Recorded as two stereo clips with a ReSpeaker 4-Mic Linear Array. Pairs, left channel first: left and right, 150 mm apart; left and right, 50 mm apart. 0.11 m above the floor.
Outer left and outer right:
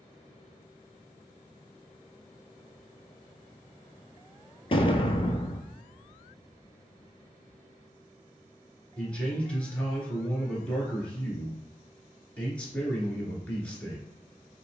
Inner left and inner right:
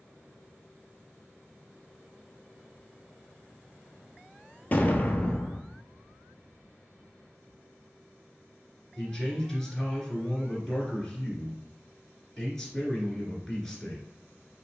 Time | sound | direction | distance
4.7 | an explosion | 35° left (ahead or behind) | 0.8 m
9.0 | a man speaking | 10° left (ahead or behind) | 1.9 m